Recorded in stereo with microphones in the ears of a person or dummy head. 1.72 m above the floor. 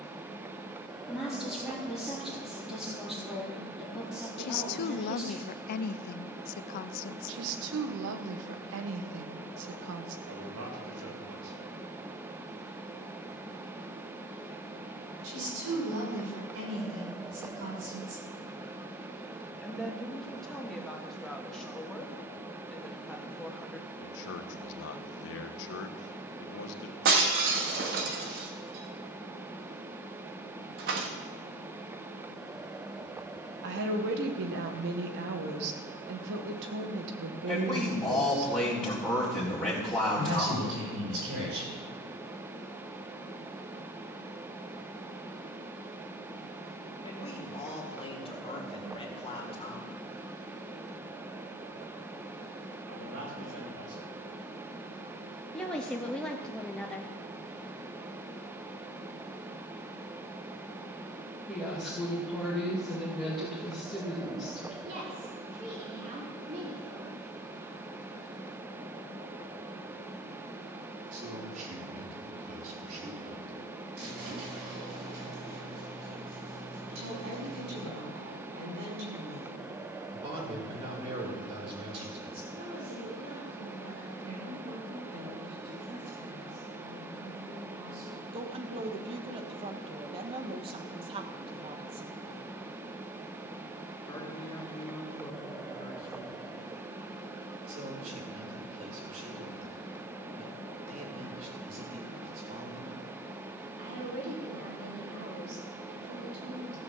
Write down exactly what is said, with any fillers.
Master's regular subjects have discoursed o'er the books of the She's too lovely for anything, said Constance. She's too lovely for anything, said Constance. She's too lovely for anything, said Constance. And then didn't you tell me about his route to Shuttleworth in the Patent four hundred? Church was not their church. It was the... I had already been out many hours and felt the torment of a... Had we all played to Earth in the Red Cloud, Tom? Will take me in his carriage. Say what we like to one another. He had school parties and invented festivities. Yes, three anyhow, many. So she invented the place where she lived. Told everything to Bud, and then to your mother. Bodwin could not marry without his master's consent. Go and blow the bugle at the front door, then they'll know something's happened to Robinson. So she invented the place where she lived. But they had vanished. Was it the Earth's falling? I had already been out many hours, and felt the torment of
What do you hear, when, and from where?
1.1 s a woman speaking: centre (ahead or behind), 4 m
4.4 s a woman speaking: 50° left (ahead or behind), 0.5 m
7.3 s a woman speaking: 70° right (ahead or behind), 1.1 m
10.3 s a man speaking: 90° right, 3 m
15.2 s a woman speaking: 85° right, 6.5 m
19.6 s a woman speaking: centre (ahead or behind), 1.4 m
24.0 s a man speaking: 65° left (ahead or behind), 1.2 m
27.1 s breaking glass: 55° right (ahead or behind), 1.6 m
33.6 s a woman speaking: 60° right (ahead or behind), 1.9 m
37.5 s a man speaking: 5° left (ahead or behind), 4 m
40.1 s a man speaking: 70° right (ahead or behind), 7.5 m
47.0 s a man speaking: 25° left (ahead or behind), 1.8 m
52.9 s a man speaking: 85° right, 6 m
55.5 s a woman speaking: 5° left (ahead or behind), 0.9 m
61.5 s a woman speaking: centre (ahead or behind), 2.5 m
64.8 s a woman speaking: 50° right (ahead or behind), 4.5 m
71.1 s a man speaking: 40° right (ahead or behind), 3 m
73.9 s a squeak: 75° right (ahead or behind), 6.5 m
76.8 s a woman speaking: 65° right (ahead or behind), 5.5 m
80.1 s a man speaking: 30° right (ahead or behind), 4.5 m
82.5 s a woman speaking: 70° right (ahead or behind), 5.5 m
84.2 s a woman speaking: 45° right (ahead or behind), 3 m
88.3 s a woman speaking: 30° right (ahead or behind), 1.5 m
94.0 s a man speaking: 25° left (ahead or behind), 4.5 m
97.7 s a man speaking: 35° right (ahead or behind), 3 m
103.8 s a woman speaking: 55° right (ahead or behind), 4.5 m